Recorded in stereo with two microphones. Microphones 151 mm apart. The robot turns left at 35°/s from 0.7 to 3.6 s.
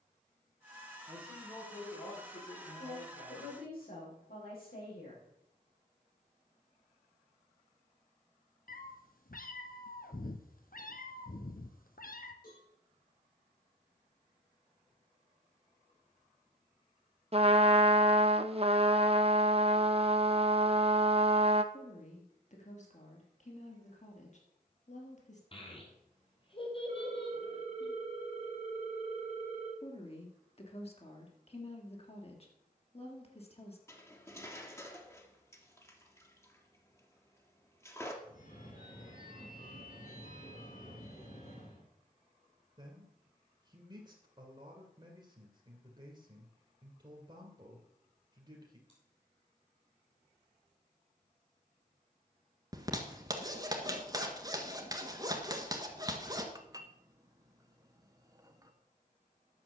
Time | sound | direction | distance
1.1 | a man speaking | 170° right | 7 m
2.8 | a woman speaking | 50° left (ahead or behind) | 7.5 m
8.7 | a cat meowing | 70° left (ahead or behind) | 1.0 m
12.4 | a cowbell | 75° left (ahead or behind) | 7 m
17.3 | a trumpet | 40° right (ahead or behind) | 0.8 m
21.7 | a woman speaking | 50° left (ahead or behind) | 3 m
25.5 | a child speaking | 35° left (ahead or behind) | 2.5 m
26.9 | a ringtone | 45° right (ahead or behind) | 2.5 m
29.8 | a woman speaking | 40° left (ahead or behind) | 2.5 m
33.9 | cutlery clinking | 20° left (ahead or behind) | 1.6 m
38.2 | a phone ringing | 60° left (ahead or behind) | 5.5 m
42.8 | a man speaking | 30° right (ahead or behind) | 2 m
48.9 | chewing | 40° left (ahead or behind) | 4.5 m
52.7 | a zipper | 25° right (ahead or behind) | 1.7 m
56.5 | dishes clattering | 25° right (ahead or behind) | 1.1 m